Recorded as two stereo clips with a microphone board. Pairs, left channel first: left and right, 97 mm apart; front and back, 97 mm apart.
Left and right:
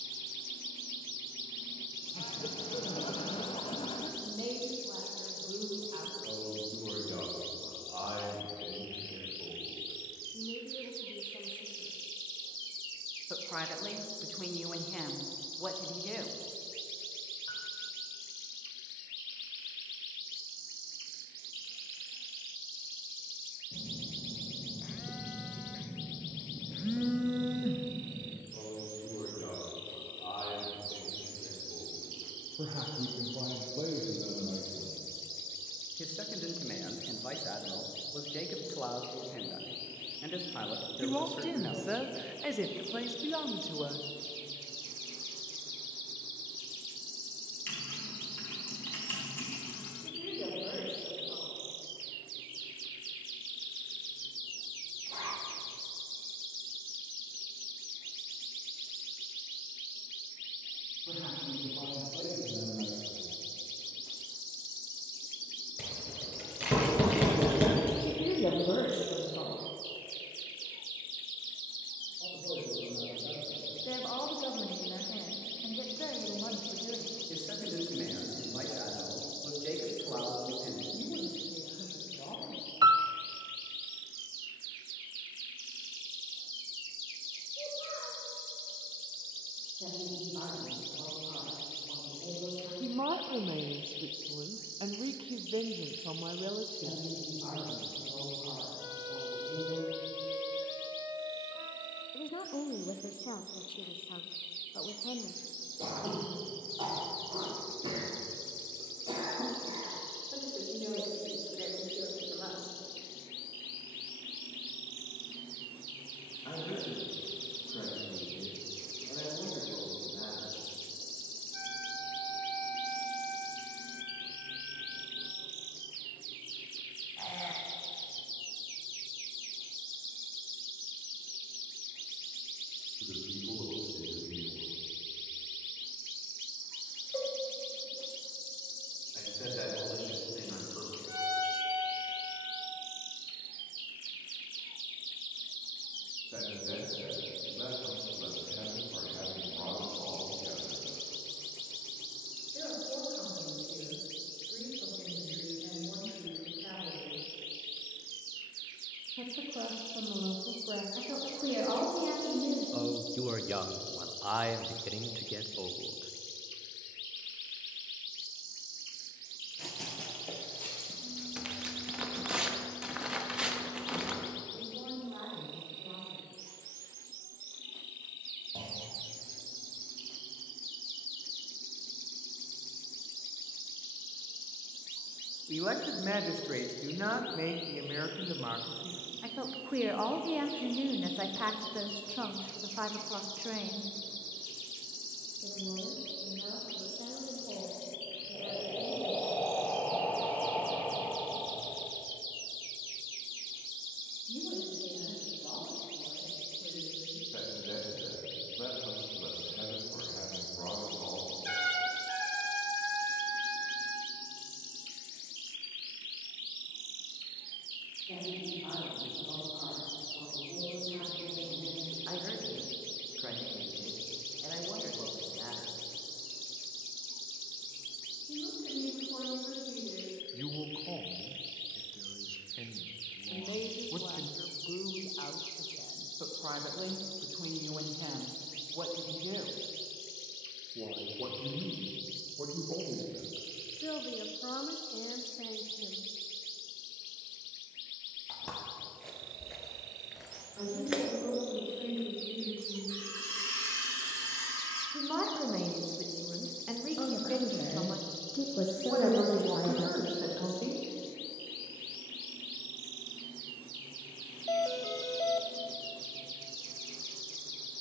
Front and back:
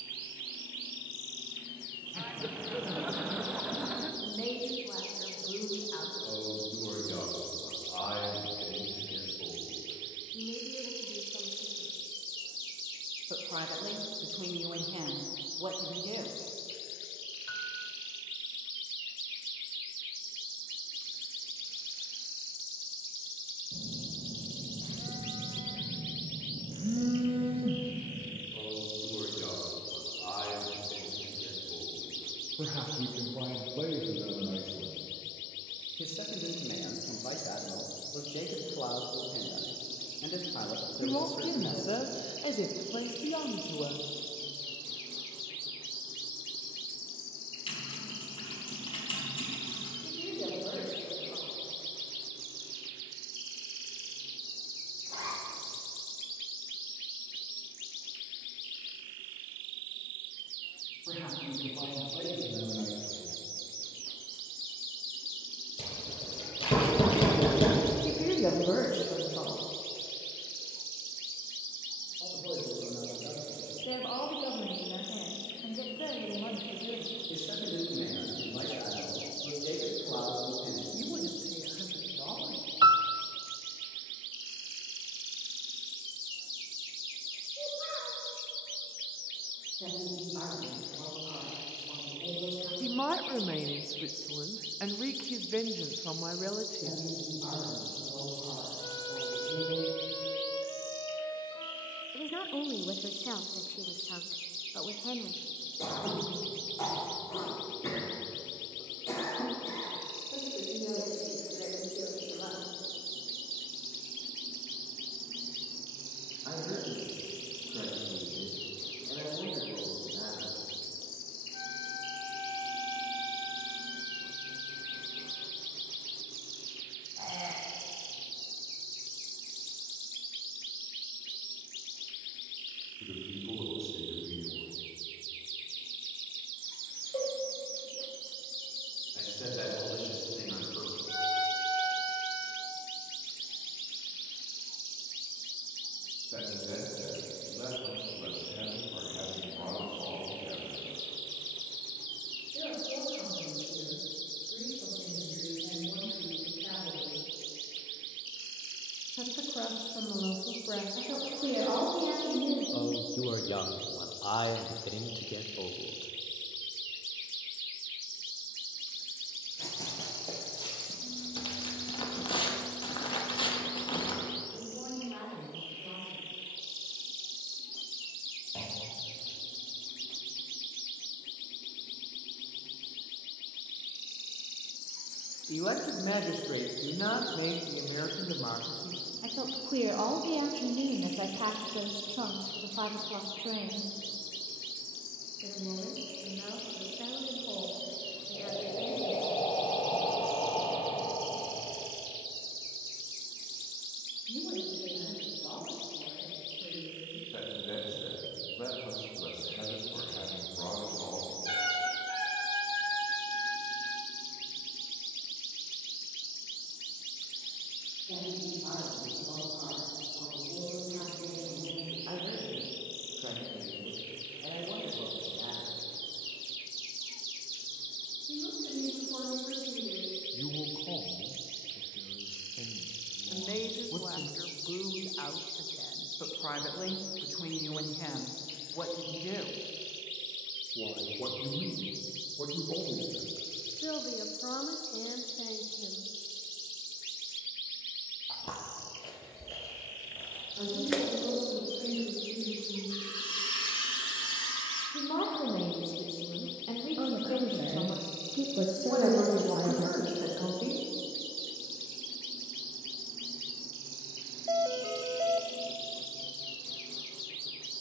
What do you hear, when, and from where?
2.1 s laughter: 100° left, 1.1 m
4.2 s a woman speaking: 65° right, 1.7 m
6.2 s a man speaking: 50° right, 2.5 m
10.3 s a woman speaking: 55° left, 1.8 m
13.3 s a woman speaking: 175° left, 1.2 m
17.5 s a piano: 60° left, 2 m
23.7 s a phone buzzing: 170° right, 0.9 m
28.5 s a man speaking: 60° left, 3.5 m
32.6 s a man speaking: 120° right, 1.0 m
36.0 s a man speaking: 15° left, 1.3 m
41.0 s a woman speaking: 5° right, 0.8 m
47.7 s typing on a keyboard: 20° left, 4 m
50.0 s a woman speaking: 15° left, 4.5 m
55.1 s a zipper: 135° right, 3.5 m
61.1 s a man speaking: 75° left, 4 m
65.8 s a rattle: 15° right, 4.5 m
68.0 s a woman speaking: 65° left, 1.1 m
72.2 s a man speaking: 105° right, 2.5 m
73.8 s a woman speaking: 35° left, 1.4 m
77.3 s a man speaking: 10° right, 3.5 m
80.9 s a woman speaking: 105° left, 1.9 m
82.8 s a piano: 140° right, 0.6 m
87.6 s a child speaking: 80° left, 2.5 m
89.8 s a woman speaking: 120° right, 3 m
92.8 s a woman speaking: 90° right, 0.6 m
96.8 s a woman speaking: 135° right, 5 m
98.8 s a violin: 40° right, 0.9 m
102.1 s a woman speaking: 65° left, 0.6 m
105.8 s throat clearing: 55° right, 2.5 m
110.3 s a woman speaking: 20° right, 4 m
116.5 s a man speaking: 135° left, 2 m
121.5 s a flute: 150° right, 2 m
127.2 s a squeak: 160° left, 2.5 m
133.0 s a man speaking: 125° right, 3.5 m
137.1 s a cowbell: 25° left, 3 m
139.1 s a man speaking: 20° left, 4 m
141.1 s a violin: 135° right, 3.5 m
146.3 s a man speaking: 145° right, 2.5 m
152.5 s a woman speaking: 5° left, 4.5 m
159.2 s a woman speaking: 60° right, 0.8 m
160.9 s a woman speaking: 140° right, 3 m
162.7 s a man speaking: 15° right, 0.7 m
169.6 s running footsteps: 5° right, 1.6 m; by 170.9 s 25° left, 3 m
171.0 s tearing paper: 10° right, 1.2 m
174.5 s a woman speaking: 110° right, 5 m
178.6 s a clunk: 70° right, 1.6 m
185.5 s a man speaking: 30° right, 1.0 m
189.2 s a woman speaking: 165° right, 0.9 m
195.4 s a woman speaking: 90° right, 2 m
198.3 s breathing: 15° left, 1.0 m
204.3 s a woman speaking: 60° left, 2.5 m
207.3 s a man speaking: 45° left, 2.5 m
211.4 s a trumpet: 15° left, 3.5 m
218.1 s a woman speaking: 170° right, 5 m
222.1 s a man speaking: 160° right, 1.8 m
228.3 s a woman speaking: 140° left, 2.5 m
230.3 s a man speaking: 10° left, 0.9 m
233.3 s a woman speaking: 60° left, 0.7 m
236.2 s a woman speaking: 60° right, 1.0 m
240.8 s a man speaking: 45° right, 1.5 m
243.8 s a woman speaking: 45° left, 0.6 m
248.3 s footsteps: 10° left, 2.5 m; by 251.1 s 95° right, 1.4 m
250.6 s a woman speaking: 160° right, 5 m
252.9 s cutlery clinking: 25° left, 3 m
254.9 s a woman speaking: 5° right, 1.1 m
257.0 s a woman speaking: 145° left, 1.0 m
258.9 s a woman speaking: 140° right, 2 m
264.5 s a doorbell: 135° left, 0.8 m